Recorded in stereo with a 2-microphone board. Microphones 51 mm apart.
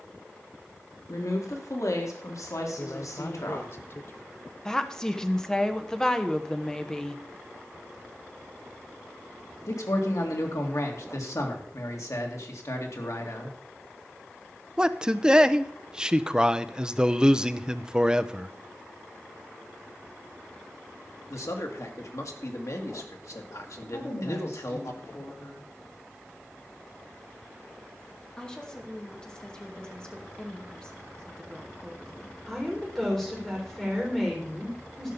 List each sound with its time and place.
1.1 s a woman speaking: 85° left, 1.7 m
2.8 s a man speaking: 55° left (ahead or behind), 1.2 m
4.7 s a woman speaking: 10° left (ahead or behind), 0.9 m
9.7 s a man speaking: 85° left, 2 m
14.8 s a man speaking: 15° right (ahead or behind), 0.6 m
21.3 s a man speaking: 80° left, 1.8 m
23.9 s a woman speaking: 80° left, 4.5 m
28.4 s a woman speaking: 15° left (ahead or behind), 2.5 m
32.5 s a woman speaking: 5° left (ahead or behind), 4 m